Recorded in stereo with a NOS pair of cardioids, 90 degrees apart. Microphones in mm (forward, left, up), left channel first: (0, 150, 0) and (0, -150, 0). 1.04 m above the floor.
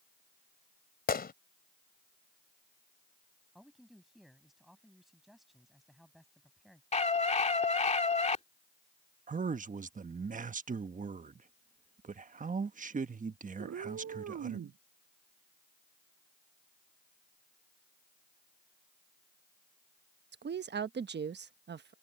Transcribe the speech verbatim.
All we can do here is to offer you suggestions as to how best to prepare. Hers was the master word, but how should he dare ask her to utter? Squeeze out the juice of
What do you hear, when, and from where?
1.1 s a gunshot: 30° left
3.5 s a man speaking: straight ahead
6.9 s a scream: 25° left
9.3 s a man speaking: 30° right
13.6 s a cat meowing: 60° right
20.3 s a woman speaking: 40° right